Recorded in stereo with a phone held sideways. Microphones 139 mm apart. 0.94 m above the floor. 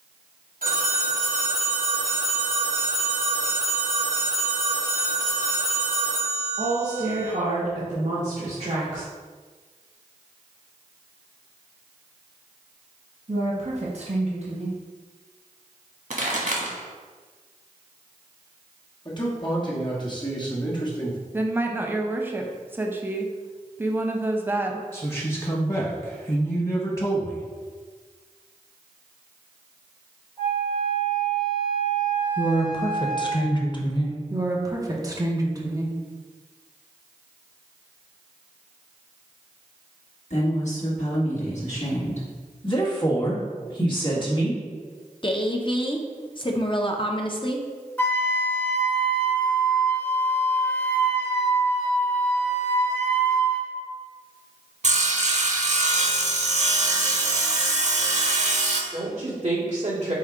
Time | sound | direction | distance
0.6 | a phone ringing | 75° right (ahead or behind) | 1.0 m
6.6 | a woman speaking | 60° right (ahead or behind) | 1.1 m
13.3 | a woman speaking | 55° right (ahead or behind) | 1.1 m
16.1 | a pop | 70° right (ahead or behind) | 1.2 m
19.1 | a man speaking | 35° left (ahead or behind) | 1.2 m
21.3 | a woman speaking | 15° right (ahead or behind) | 0.5 m
24.9 | a man speaking | 35° left (ahead or behind) | 0.7 m
30.4 | a flute | 60° right (ahead or behind) | 1.4 m
32.4 | a woman speaking | 35° left (ahead or behind) | 0.6 m
34.3 | a woman speaking | 25° right (ahead or behind) | 0.8 m
40.3 | a woman speaking | 60° left (ahead or behind) | 1.4 m
42.6 | a woman speaking | 35° left (ahead or behind) | 1.1 m
45.2 | a woman speaking | 35° left (ahead or behind) | 0.5 m
48.0 | a flute | 15° left (ahead or behind) | 0.7 m
54.8 | sawing | 55° right (ahead or behind) | 0.5 m
58.9 | a woman speaking | 55° right (ahead or behind) | 1.7 m